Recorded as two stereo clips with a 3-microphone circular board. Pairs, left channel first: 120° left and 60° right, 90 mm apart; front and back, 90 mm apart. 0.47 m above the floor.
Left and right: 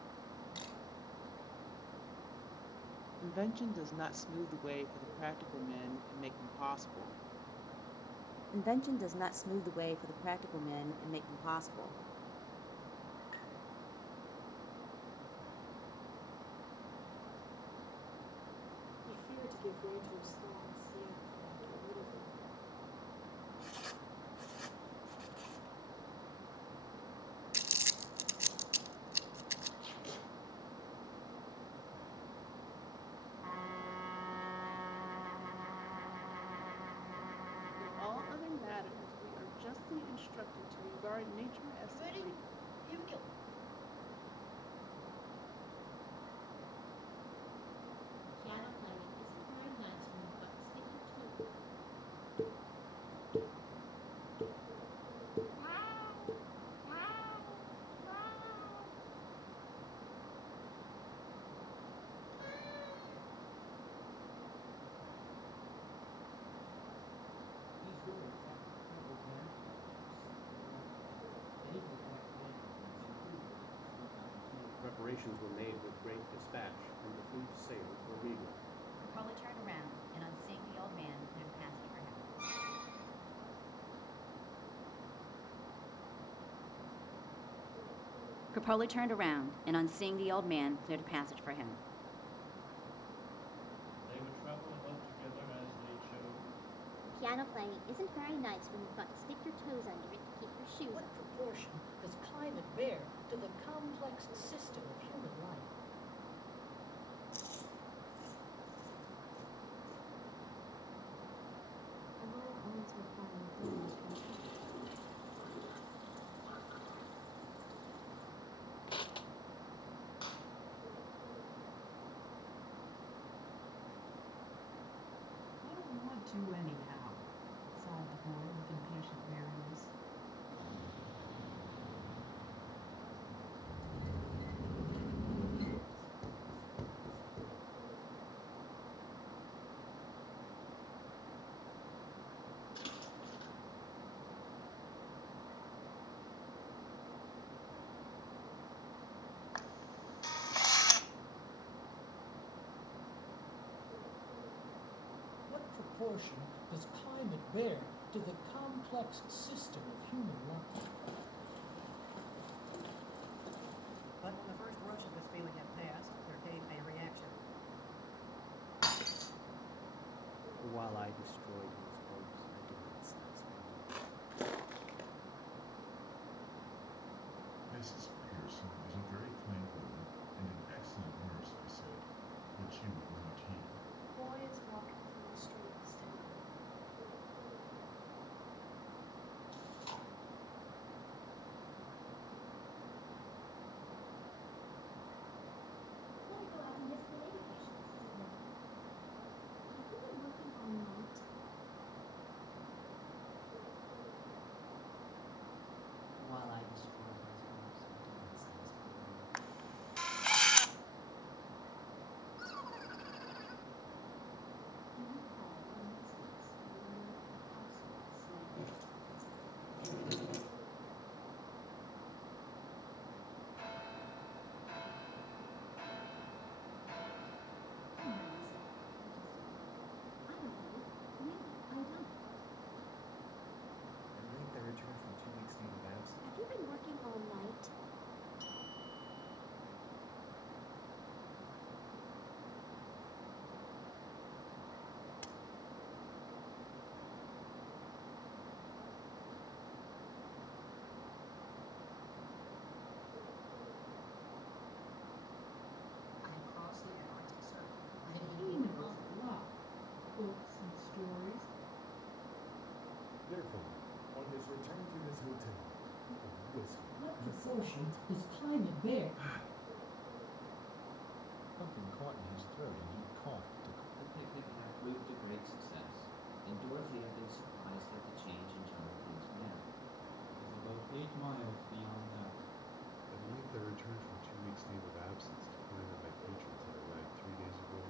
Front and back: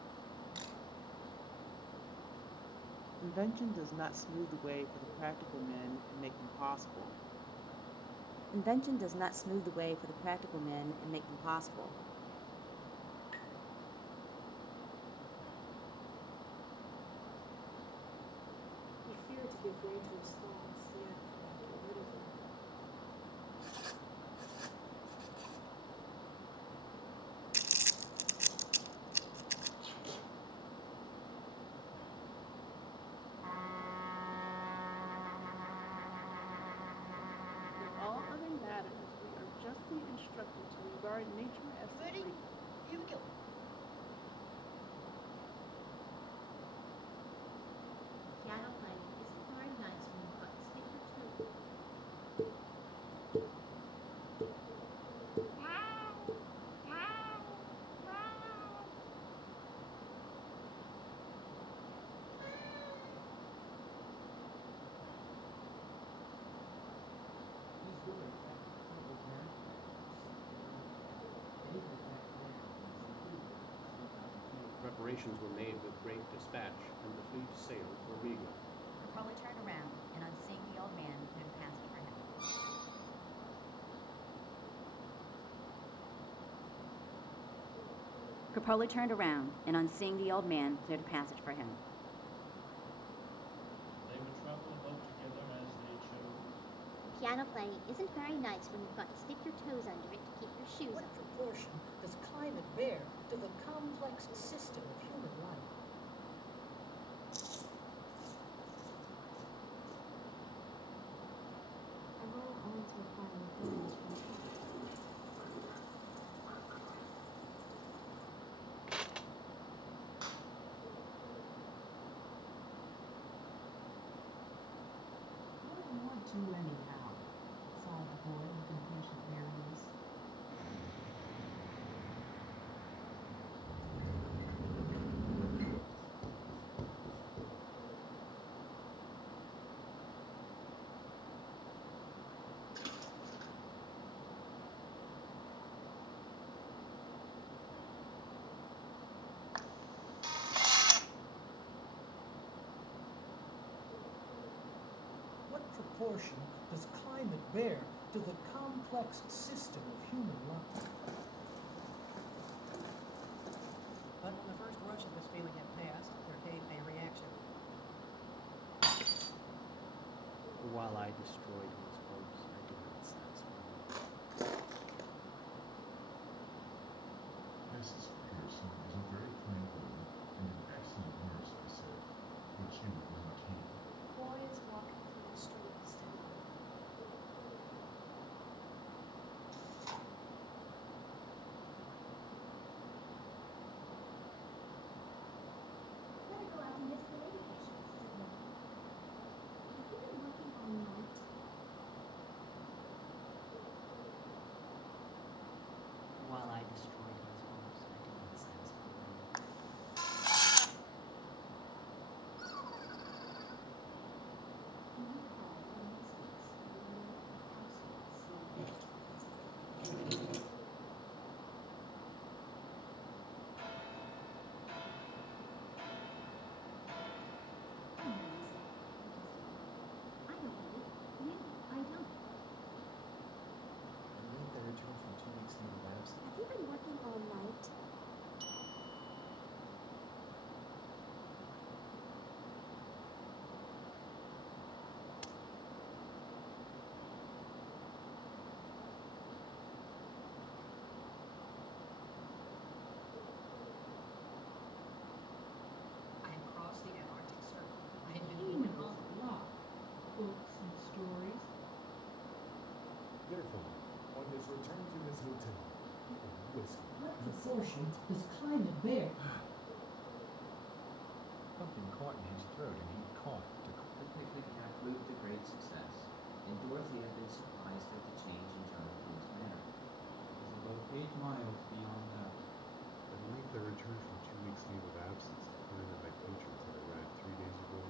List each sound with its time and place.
0.6 s a camera shutter: 150° left, 2.5 m
3.2 s a woman speaking: 160° right, 0.7 m
8.5 s a woman speaking: 145° left, 0.8 m
13.3 s tapping: 170° left, 5.5 m
19.1 s a woman speaking: 115° left, 8 m
23.6 s writing: 155° right, 1.7 m
27.5 s crumpling: 120° right, 0.6 m
29.8 s tape being pulled: 165° right, 7 m
33.4 s a trumpet: 135° right, 3 m
37.8 s a woman speaking: 45° left, 1.1 m
41.9 s a child speaking: 125° right, 1.9 m
48.2 s a woman speaking: 115° left, 5 m
51.4 s a pop: 130° right, 5.5 m
55.6 s a cat meowing: 70° left, 1.3 m
62.3 s a cat meowing: 155° left, 5.5 m
67.8 s a man speaking: 140° left, 4 m
74.7 s a man speaking: 100° left, 1.4 m
79.0 s a woman speaking: 130° right, 2.5 m
82.4 s a squeak: 10° left, 0.7 m
88.5 s a woman speaking: 20° left, 0.7 m
94.0 s a man speaking: 170° right, 3 m
97.0 s a woman speaking: 75° right, 0.8 m
100.9 s a man speaking: 130° right, 1.8 m
107.3 s chewing: 55° left, 2.5 m
112.2 s a woman speaking: 115° right, 1.6 m
113.5 s a toilet flushing: 120° left, 5 m
118.9 s crushing: 100° left, 0.6 m
120.2 s a clap: 145° left, 3 m
125.6 s a woman speaking: 140° right, 4 m
130.5 s an explosion: 95° left, 3 m
133.6 s a sliding door: 110° left, 2 m
135.9 s writing: 150° right, 3.5 m
142.8 s a splash: 135° left, 5 m
149.6 s a camera shutter: 160° left, 1.2 m
155.5 s a man speaking: 125° left, 3 m
160.7 s a rattle: 135° left, 2.5 m
164.2 s a man speaking: 60° left, 3 m
168.8 s breaking glass: 165° left, 3.5 m
170.6 s a man speaking: 125° left, 0.9 m
173.9 s footsteps: 135° right, 4.5 m; by 175.1 s 130° right, 4 m
177.7 s a man speaking: 150° right, 7 m
184.2 s a woman speaking: 160° right, 3 m
189.5 s chewing: 130° left, 6 m
196.3 s a woman speaking: 135° left, 5.5 m
199.8 s a woman speaking: 165° left, 5.5 m
206.2 s a man speaking: 90° left, 4.5 m
209.3 s a camera shutter: 40° left, 0.8 m
212.4 s laughter: 35° left, 2.5 m
214.9 s a woman speaking: 165° right, 4 m
218.6 s dripping: straight behind, 8 m
223.5 s a bell: 170° right, 9 m
228.0 s a woman speaking: 95° left, 4.5 m
234.2 s a man speaking: straight behind, 1.5 m
236.2 s a woman speaking: 140° right, 0.9 m
238.4 s a bell: straight behind, 9.5 m
245.2 s a crack: 65° left, 1.3 m
256.2 s a man speaking: 80° left, 4 m
258.1 s a woman speaking: 170° left, 8.5 m
263.3 s a man speaking: 60° left, 1.8 m
267.0 s a man speaking: 145° left, 6 m
269.2 s a gasp: 30° left, 2.5 m
271.6 s a man speaking: 105° left, 1.9 m
274.0 s a man speaking: 135° left, 5 m
280.3 s a man speaking: 135° left, 5 m
283.1 s a man speaking: 135° right, 1.0 m